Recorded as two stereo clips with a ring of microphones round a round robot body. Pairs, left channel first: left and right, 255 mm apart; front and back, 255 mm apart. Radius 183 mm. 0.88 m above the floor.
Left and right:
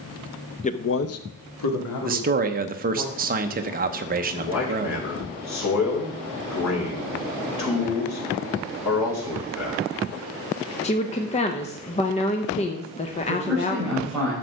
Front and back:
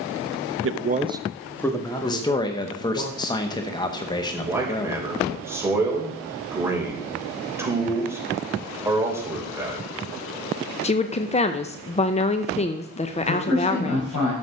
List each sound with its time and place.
0.6 s a man speaking: 155° left, 0.9 m; by 3.0 s 65° left, 3.5 m
2.0 s a man speaking: 65° right, 0.8 m
4.3 s a man speaking: 100° left, 4 m
10.8 s a woman speaking: 45° left, 0.7 m
13.2 s a man speaking: straight ahead, 6.5 m